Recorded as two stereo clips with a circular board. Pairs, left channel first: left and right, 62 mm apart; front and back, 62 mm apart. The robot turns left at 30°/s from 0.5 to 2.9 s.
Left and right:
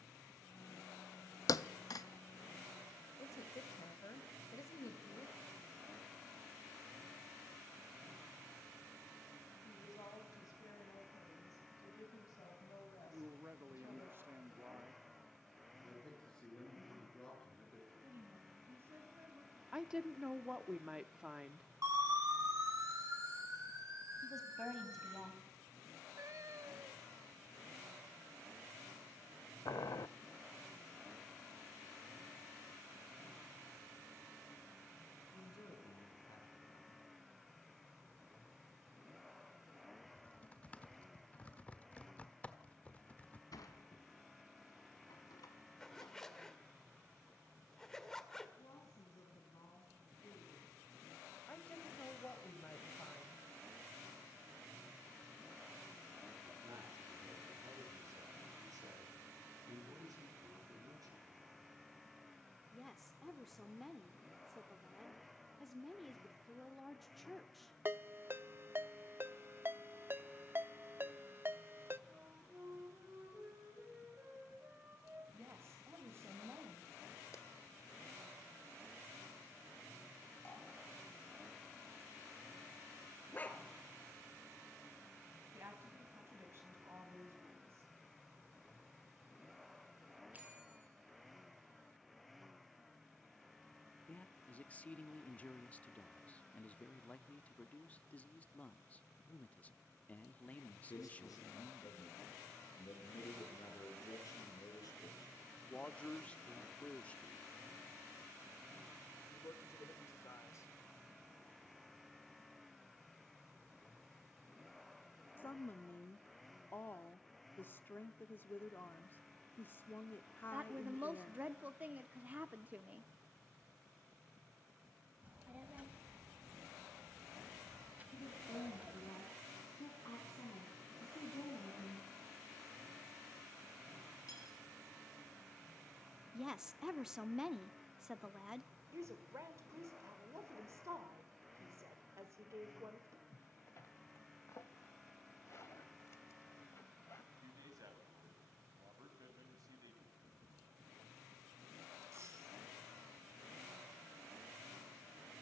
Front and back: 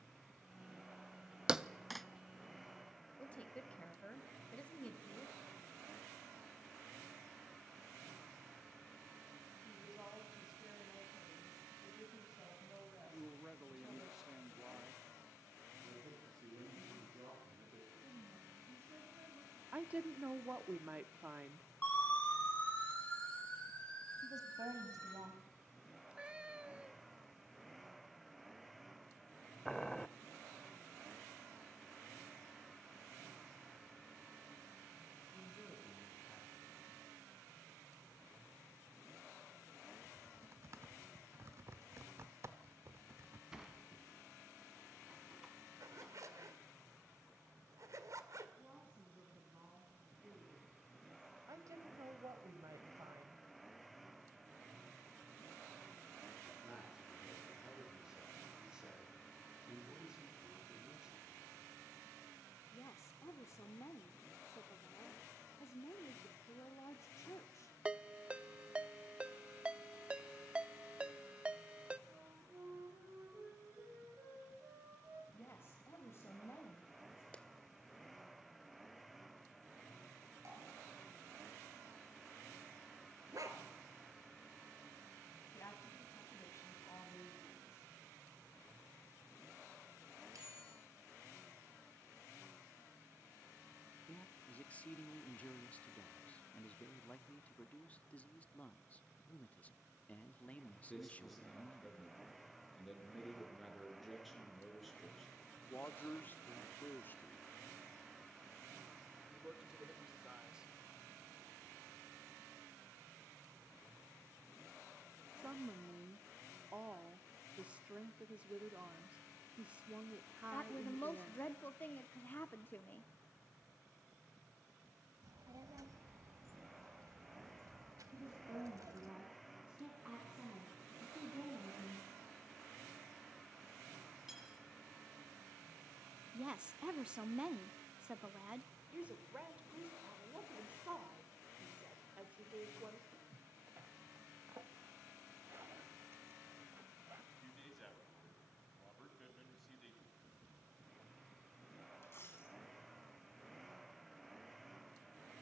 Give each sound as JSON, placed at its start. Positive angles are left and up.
{"t": 1.5, "sound": "a thud", "azimuth_deg": 105, "distance_m": 0.7}
{"t": 3.2, "sound": "a woman speaking", "azimuth_deg": 70, "distance_m": 2.5}
{"t": 9.6, "sound": "a woman speaking", "azimuth_deg": 100, "distance_m": 4.0}
{"t": 13.1, "sound": "a man speaking", "azimuth_deg": -100, "distance_m": 0.7}
{"t": 15.8, "sound": "a man speaking", "azimuth_deg": 170, "distance_m": 10.0}
{"t": 18.0, "sound": "a woman speaking", "azimuth_deg": -140, "distance_m": 4.0}
{"t": 19.7, "sound": "a woman speaking", "azimuth_deg": -150, "distance_m": 0.8}
{"t": 21.8, "sound": "a siren", "azimuth_deg": -60, "distance_m": 8.0}
{"t": 24.2, "sound": "a woman speaking", "azimuth_deg": 175, "distance_m": 3.5}
{"t": 25.9, "sound": "a cat meowing", "azimuth_deg": -110, "distance_m": 1.3}
{"t": 29.6, "sound": "boiling", "azimuth_deg": 80, "distance_m": 0.5}
{"t": 35.3, "sound": "a man speaking", "azimuth_deg": 85, "distance_m": 5.0}
{"t": 40.0, "sound": "typing on a keyboard", "azimuth_deg": 155, "distance_m": 1.5}
{"t": 43.5, "sound": "a sliding door", "azimuth_deg": 100, "distance_m": 2.5}
{"t": 45.8, "sound": "a zipper", "azimuth_deg": 170, "distance_m": 2.0}
{"t": 48.6, "sound": "a woman speaking", "azimuth_deg": 115, "distance_m": 5.0}
{"t": 51.5, "sound": "a woman speaking", "azimuth_deg": 155, "distance_m": 2.5}
{"t": 56.4, "sound": "a man speaking", "azimuth_deg": -100, "distance_m": 10.0}
{"t": 62.7, "sound": "a woman speaking", "azimuth_deg": 5, "distance_m": 1.1}
{"t": 67.8, "sound": "a ringtone", "azimuth_deg": -115, "distance_m": 0.6}
{"t": 72.1, "sound": "a flute", "azimuth_deg": -140, "distance_m": 8.0}
{"t": 75.3, "sound": "a woman speaking", "azimuth_deg": -45, "distance_m": 3.0}
{"t": 77.3, "sound": "a clap", "azimuth_deg": 70, "distance_m": 1.5}
{"t": 80.4, "sound": "dripping", "azimuth_deg": 145, "distance_m": 9.0}
{"t": 83.3, "sound": "a dog barking", "azimuth_deg": 155, "distance_m": 2.5}
{"t": 85.5, "sound": "a woman speaking", "azimuth_deg": -45, "distance_m": 3.0}
{"t": 90.3, "sound": "a bell", "azimuth_deg": -150, "distance_m": 6.0}
{"t": 94.1, "sound": "a man speaking", "azimuth_deg": 45, "distance_m": 0.7}
{"t": 100.9, "sound": "a man speaking", "azimuth_deg": 90, "distance_m": 8.0}
{"t": 105.7, "sound": "a man speaking", "azimuth_deg": 35, "distance_m": 0.8}
{"t": 109.3, "sound": "a man speaking", "azimuth_deg": 105, "distance_m": 1.8}
{"t": 115.4, "sound": "a woman speaking", "azimuth_deg": 120, "distance_m": 0.8}
{"t": 120.5, "sound": "a woman speaking", "azimuth_deg": -40, "distance_m": 0.8}
{"t": 125.2, "sound": "a child speaking", "azimuth_deg": -155, "distance_m": 1.7}
{"t": 128.1, "sound": "a woman speaking", "azimuth_deg": 110, "distance_m": 6.0}
{"t": 134.3, "sound": "cutlery clinking", "azimuth_deg": 95, "distance_m": 5.0}
{"t": 136.3, "sound": "a woman speaking", "azimuth_deg": -150, "distance_m": 0.7}
{"t": 138.9, "sound": "a woman speaking", "azimuth_deg": -115, "distance_m": 2.0}
{"t": 143.3, "sound": "a zipper", "azimuth_deg": 130, "distance_m": 1.0}
{"t": 147.4, "sound": "a man speaking", "azimuth_deg": -90, "distance_m": 3.5}
{"t": 150.2, "sound": "a thud", "azimuth_deg": 100, "distance_m": 10.0}
{"t": 152.0, "sound": "a dropped coin", "azimuth_deg": -50, "distance_m": 1.9}